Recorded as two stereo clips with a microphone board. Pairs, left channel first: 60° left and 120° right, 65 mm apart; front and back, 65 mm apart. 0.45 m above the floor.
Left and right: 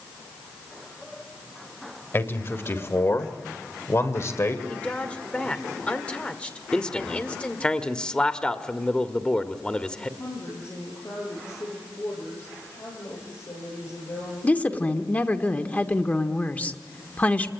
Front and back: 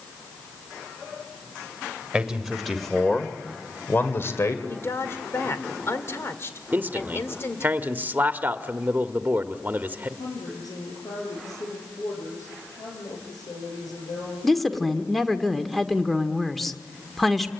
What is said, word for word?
eighteen fifty-four won the state. He dodged back, untouched. Instantly, instant Harrington slashed out from the middle of the board with one of his hit. Discipline, never good, had been growing worse. Punishment.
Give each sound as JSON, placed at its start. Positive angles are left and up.
{"t": 2.1, "sound": "a man speaking", "azimuth_deg": 105, "distance_m": 2.5}
{"t": 4.7, "sound": "a woman speaking", "azimuth_deg": 0, "distance_m": 1.7}
{"t": 6.7, "sound": "a man speaking", "azimuth_deg": 130, "distance_m": 1.3}
{"t": 10.2, "sound": "a woman speaking", "azimuth_deg": 15, "distance_m": 10.0}
{"t": 14.4, "sound": "a woman speaking", "azimuth_deg": 80, "distance_m": 1.4}